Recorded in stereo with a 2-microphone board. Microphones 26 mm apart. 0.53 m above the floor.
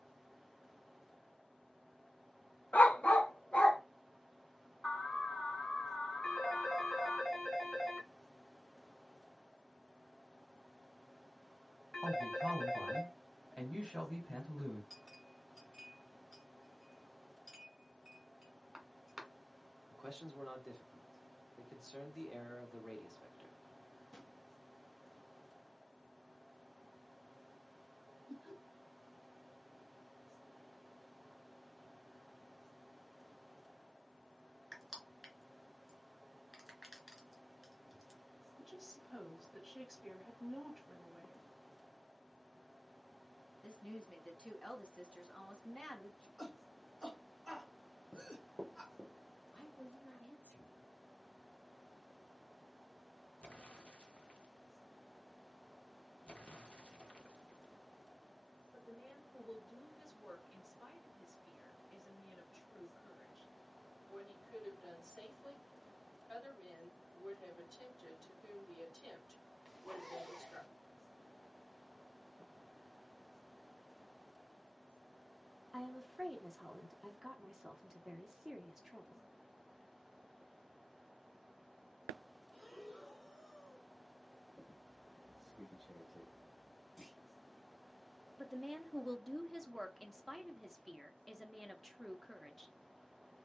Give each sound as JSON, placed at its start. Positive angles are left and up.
{"t": 2.7, "sound": "a dog barking", "side_deg": 75, "distance_m": 0.6}
{"t": 4.8, "sound": "an alarm", "side_deg": 25, "distance_m": 1.7}
{"t": 6.2, "sound": "a phone ringing", "side_deg": 20, "distance_m": 2.0}
{"t": 12.0, "sound": "a man speaking", "side_deg": 30, "distance_m": 2.5}
{"t": 14.9, "sound": "a clink", "side_deg": -20, "distance_m": 1.3}
{"t": 19.9, "sound": "a man speaking", "side_deg": 20, "distance_m": 1.1}
{"t": 24.1, "sound": "a drawer", "side_deg": 25, "distance_m": 0.7}
{"t": 28.3, "sound": "laughter", "side_deg": 15, "distance_m": 2.5}
{"t": 34.7, "sound": "crushing", "side_deg": -15, "distance_m": 1.7}
{"t": 38.6, "sound": "a woman speaking", "side_deg": 5, "distance_m": 2.5}
{"t": 43.6, "sound": "a woman speaking", "side_deg": 35, "distance_m": 1.1}
{"t": 46.4, "sound": "a shout", "side_deg": 30, "distance_m": 3.0}
{"t": 48.1, "sound": "running footsteps", "side_deg": -25, "distance_m": 1.0}
{"t": 49.5, "sound": "a woman speaking", "side_deg": 45, "distance_m": 1.1}
{"t": 53.4, "sound": "an explosion", "side_deg": 45, "distance_m": 0.8}
{"t": 58.7, "sound": "a woman speaking", "side_deg": 15, "distance_m": 3.0}
{"t": 64.1, "sound": "a woman speaking", "side_deg": 25, "distance_m": 3.0}
{"t": 69.7, "sound": "a zipper", "side_deg": 0, "distance_m": 2.0}
{"t": 75.7, "sound": "a woman speaking", "side_deg": -10, "distance_m": 0.9}
{"t": 82.5, "sound": "breathing", "side_deg": 15, "distance_m": 2.5}
{"t": 84.5, "sound": "a squeak", "side_deg": 20, "distance_m": 3.0}
{"t": 87.0, "sound": "a clunk", "side_deg": -5, "distance_m": 2.5}
{"t": 88.4, "sound": "a woman speaking", "side_deg": 5, "distance_m": 0.6}